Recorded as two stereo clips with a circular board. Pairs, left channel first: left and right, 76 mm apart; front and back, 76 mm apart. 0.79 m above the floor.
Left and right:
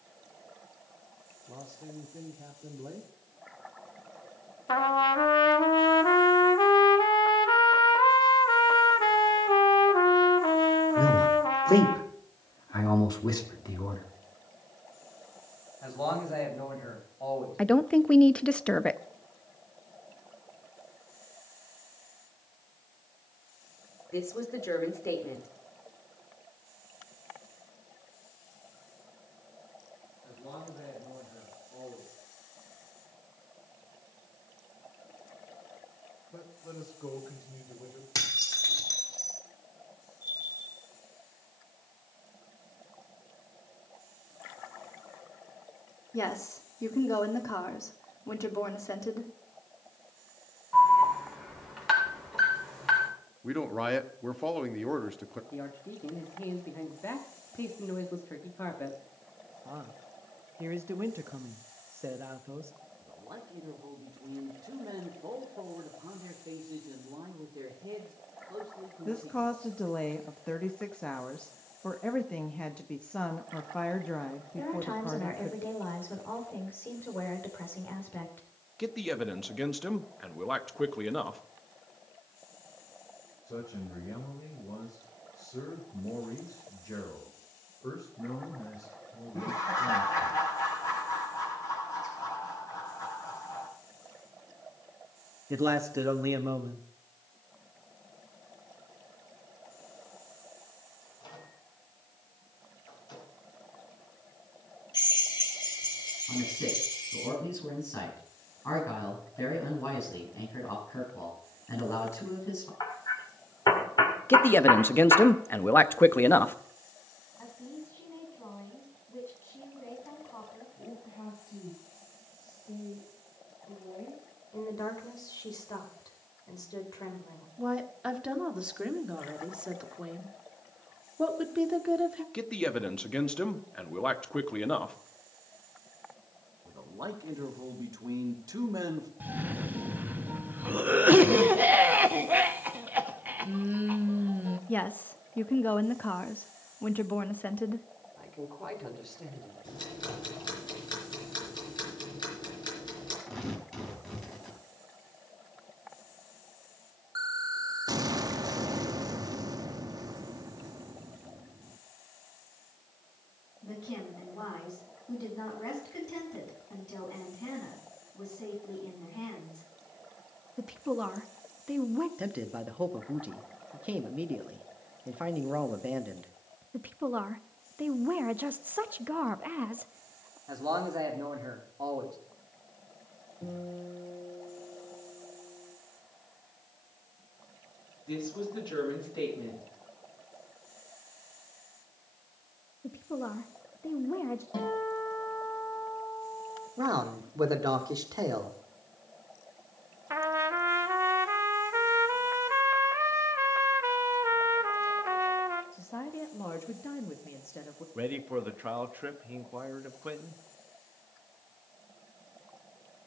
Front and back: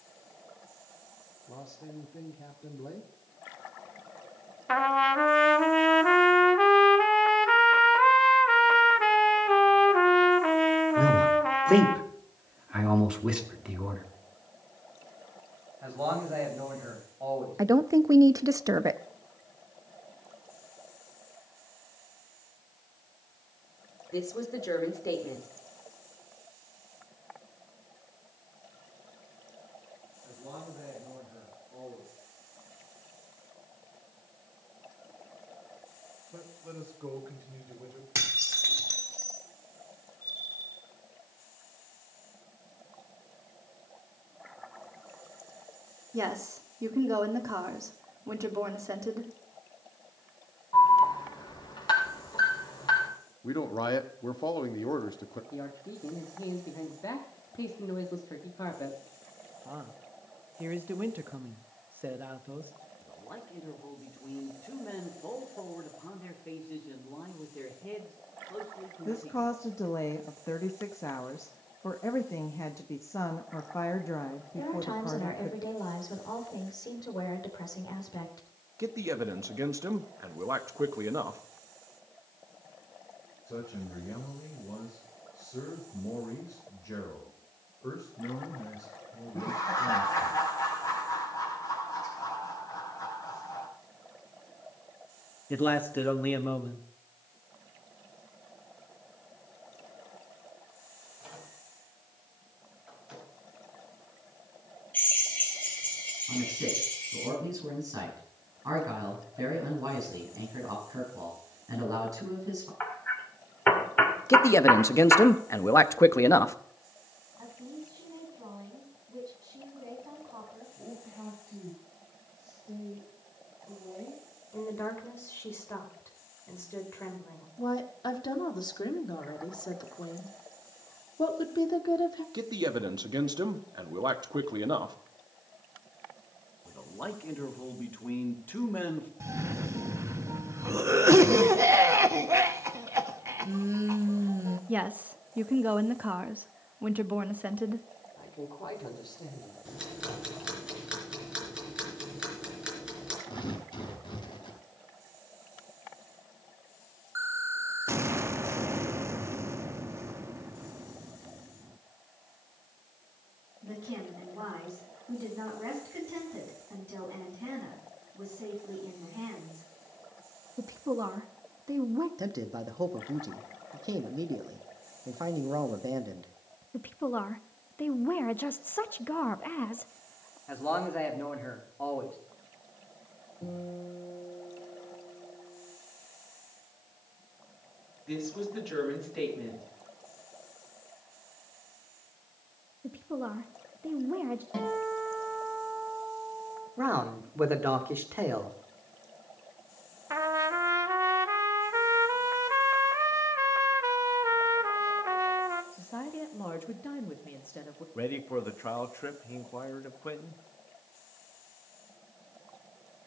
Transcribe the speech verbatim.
Lost anything, Captain Blake? Wilma, leap! I almost whispered the order. As long as I have known her, always. I don't think we need to disturb it. This was the German statement. As long as I have known her, always. Let, let us go, continued the wizard. Yes, you can go in the cars, Winterbourne assented. We don't riot. We're following the orders to quit. The Archdeacon, his hands behind his back, paced the noiseless turkey carpet. Ah, here is De Winter coming, said Athos. The like interval between two men fall forward upon their faces and lie with their heads closely to This caused a delay of thirty-six hours, for everything had to be sun or fire dried before the party could... There are times in our everyday lives when all things seem to wear a depressing aspect. Get the evidence against him, and we'll act quickly enough. Such in reality was Sir Maurice Gerald, first known as Maurice Johnson. It lasted only a moment. On the sixth, the Orkneys were in sight. Argyle, very unwisely, anchored off Kirkwall and allowed two of his... Get the evidence against him, and we'll act quickly enough. As soon as she made drawings, which she engraved on copper, we'll have to stay away. In the darkness, she stopped and stood trembling. Why, I've done all the screaming already, said the Queen. What would be the good of him? Get the evidence against him, and we'll act quickly enough. With a like interval between two men... mm. Yes, you can go in the cars, Winterbourne assented. I can quite understand. The kin and wise, who did not rest contented until Aunt Hannah was safely in the hands. The people are, they went... Tempted by the hope of booty, he came immediately, and finding Rome abandoned. The people are, they wear just such garb as... As long as I have known her, always. This was the German statement. The people are, they wear... Round with a darkish tail. Society at large would dine with me instead of... Ready for the trial trip, he inquired of Quentin.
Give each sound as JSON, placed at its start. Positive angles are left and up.
{"t": 1.5, "sound": "a man speaking", "azimuth_deg": -35, "distance_m": 2.0}
{"t": 4.7, "sound": "a trumpet", "azimuth_deg": 80, "distance_m": 0.9}
{"t": 11.0, "sound": "a man speaking", "azimuth_deg": 105, "distance_m": 2.0}
{"t": 15.8, "sound": "a man speaking", "azimuth_deg": 120, "distance_m": 5.0}
{"t": 17.6, "sound": "a woman speaking", "azimuth_deg": 160, "distance_m": 0.5}
{"t": 24.1, "sound": "a woman speaking", "azimuth_deg": 40, "distance_m": 2.0}
{"t": 30.2, "sound": "a man speaking", "azimuth_deg": 125, "distance_m": 7.0}
{"t": 36.3, "sound": "a man speaking", "azimuth_deg": 120, "distance_m": 3.0}
{"t": 38.1, "sound": "dishes clattering", "azimuth_deg": 130, "distance_m": 1.5}
{"t": 40.2, "sound": "a bell", "azimuth_deg": 60, "distance_m": 4.0}
{"t": 46.1, "sound": "a woman speaking", "azimuth_deg": 135, "distance_m": 1.4}
{"t": 50.7, "sound": "an alarm", "azimuth_deg": 0, "distance_m": 3.5}
{"t": 53.4, "sound": "a man speaking", "azimuth_deg": 0, "distance_m": 1.0}
{"t": 55.5, "sound": "a man speaking", "azimuth_deg": 35, "distance_m": 1.4}
{"t": 59.6, "sound": "a man speaking", "azimuth_deg": -130, "distance_m": 0.9}
{"t": 63.0, "sound": "a man speaking", "azimuth_deg": -65, "distance_m": 1.9}
{"t": 69.0, "sound": "a woman speaking", "azimuth_deg": 20, "distance_m": 0.7}
{"t": 74.6, "sound": "a woman speaking", "azimuth_deg": 30, "distance_m": 3.0}
{"t": 78.8, "sound": "a man speaking", "azimuth_deg": 180, "distance_m": 0.9}
{"t": 83.5, "sound": "a man speaking", "azimuth_deg": 55, "distance_m": 2.5}
{"t": 89.3, "sound": "laughter", "azimuth_deg": 50, "distance_m": 4.0}
{"t": 95.5, "sound": "a man speaking", "azimuth_deg": -55, "distance_m": 1.2}
{"t": 101.0, "sound": "a microwave", "azimuth_deg": 100, "distance_m": 4.0}
{"t": 104.9, "sound": "a drill", "azimuth_deg": 70, "distance_m": 5.0}
{"t": 106.3, "sound": "a man speaking", "azimuth_deg": 135, "distance_m": 8.5}
{"t": 112.8, "sound": "hammering", "azimuth_deg": 70, "distance_m": 2.5}
{"t": 114.3, "sound": "a man speaking", "azimuth_deg": 35, "distance_m": 0.7}
{"t": 117.4, "sound": "a woman speaking", "azimuth_deg": 145, "distance_m": 5.0}
{"t": 120.8, "sound": "a woman speaking", "azimuth_deg": 90, "distance_m": 3.5}
{"t": 124.5, "sound": "a woman speaking", "azimuth_deg": 55, "distance_m": 3.0}
{"t": 127.6, "sound": "a woman speaking", "azimuth_deg": -15, "distance_m": 1.6}
{"t": 132.3, "sound": "a man speaking", "azimuth_deg": 165, "distance_m": 1.0}
{"t": 136.7, "sound": "a man speaking", "azimuth_deg": -60, "distance_m": 2.0}
{"t": 139.2, "sound": "a cough", "azimuth_deg": -145, "distance_m": 0.9}
{"t": 144.7, "sound": "a woman speaking", "azimuth_deg": 130, "distance_m": 0.6}
{"t": 148.2, "sound": "a man speaking", "azimuth_deg": 5, "distance_m": 3.5}
{"t": 149.7, "sound": "ticking", "azimuth_deg": 100, "distance_m": 4.0}
{"t": 153.3, "sound": "tearing paper", "azimuth_deg": 5, "distance_m": 4.0}
{"t": 157.2, "sound": "an explosion", "azimuth_deg": -125, "distance_m": 0.5}
{"t": 163.6, "sound": "a woman speaking", "azimuth_deg": 125, "distance_m": 7.5}
{"t": 170.6, "sound": "a woman speaking", "azimuth_deg": -170, "distance_m": 1.0}
{"t": 172.2, "sound": "a man speaking", "azimuth_deg": -160, "distance_m": 0.9}
{"t": 176.7, "sound": "a woman speaking", "azimuth_deg": -45, "distance_m": 0.6}
{"t": 180.5, "sound": "a man speaking", "azimuth_deg": -65, "distance_m": 2.5}
{"t": 183.4, "sound": "a guitar", "azimuth_deg": 30, "distance_m": 3.5}
{"t": 188.1, "sound": "a woman speaking", "azimuth_deg": 95, "distance_m": 7.0}
{"t": 192.8, "sound": "a woman speaking", "azimuth_deg": 125, "distance_m": 0.8}
{"t": 194.5, "sound": "a guitar", "azimuth_deg": 85, "distance_m": 6.0}
{"t": 196.8, "sound": "a man speaking", "azimuth_deg": -120, "distance_m": 1.5}
{"t": 200.1, "sound": "a trumpet", "azimuth_deg": -140, "distance_m": 0.7}
{"t": 205.7, "sound": "a woman speaking", "azimuth_deg": 50, "distance_m": 1.4}
{"t": 207.9, "sound": "a man speaking", "azimuth_deg": -35, "distance_m": 0.9}